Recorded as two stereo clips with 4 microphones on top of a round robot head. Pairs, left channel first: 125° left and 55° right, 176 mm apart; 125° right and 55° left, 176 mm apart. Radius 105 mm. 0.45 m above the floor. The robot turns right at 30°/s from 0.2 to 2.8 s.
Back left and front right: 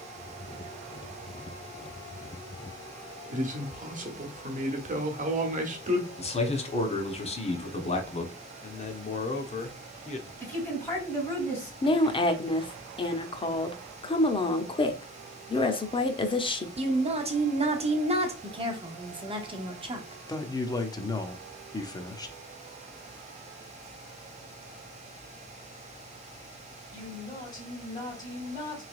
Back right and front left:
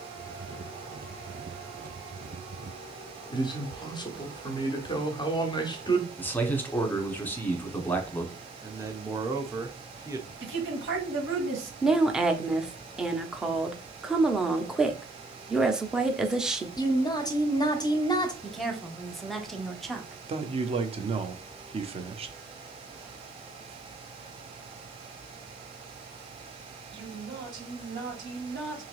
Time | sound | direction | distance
3.3 | a man speaking | 70° right | 1.1 m
6.2 | a man speaking | 160° left | 1.1 m
8.6 | a man speaking | 115° left | 0.9 m
10.4 | a woman speaking | 45° left | 3 m
11.8 | a woman speaking | 135° left | 0.7 m
16.8 | a woman speaking | 75° right | 1.0 m
18.4 | a woman speaking | 40° right | 1.0 m
20.3 | a man speaking | 75° left | 0.8 m
26.9 | a woman speaking | 60° left | 2.5 m